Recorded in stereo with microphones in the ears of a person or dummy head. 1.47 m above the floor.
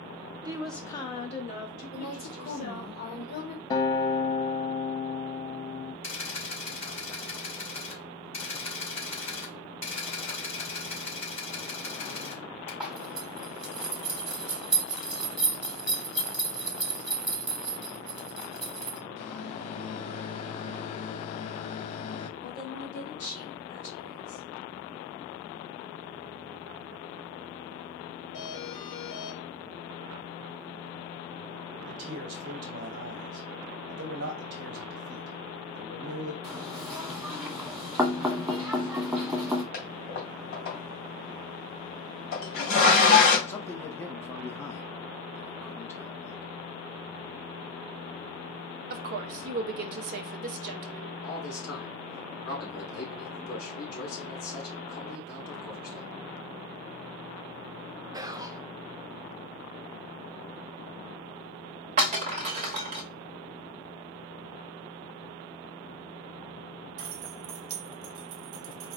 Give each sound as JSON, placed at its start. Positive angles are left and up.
{"t": 0.5, "sound": "a woman speaking", "side_deg": -20, "distance_m": 0.6}
{"t": 1.9, "sound": "a woman speaking", "side_deg": 40, "distance_m": 3.5}
{"t": 3.7, "sound": "a guitar", "side_deg": 20, "distance_m": 0.8}
{"t": 6.0, "sound": "a camera shutter", "side_deg": 45, "distance_m": 2.5}
{"t": 12.8, "sound": "a zipper", "side_deg": -5, "distance_m": 0.9}
{"t": 19.2, "sound": "a microwave", "side_deg": 40, "distance_m": 0.8}
{"t": 22.4, "sound": "a woman speaking", "side_deg": 45, "distance_m": 3.0}
{"t": 28.3, "sound": "a doorbell", "side_deg": 60, "distance_m": 1.4}
{"t": 31.9, "sound": "a man speaking", "side_deg": -70, "distance_m": 1.2}
{"t": 36.4, "sound": "knocking", "side_deg": -15, "distance_m": 1.2}
{"t": 39.7, "sound": "a toilet flushing", "side_deg": 50, "distance_m": 2.0}
{"t": 43.5, "sound": "a man speaking", "side_deg": 15, "distance_m": 0.7}
{"t": 48.9, "sound": "a woman speaking", "side_deg": -50, "distance_m": 0.5}
{"t": 51.2, "sound": "a man speaking", "side_deg": 50, "distance_m": 1.8}
{"t": 58.1, "sound": "whispering", "side_deg": -20, "distance_m": 0.6}
{"t": 62.0, "sound": "breaking glass", "side_deg": -35, "distance_m": 0.9}
{"t": 67.0, "sound": "keys jangling", "side_deg": -55, "distance_m": 0.6}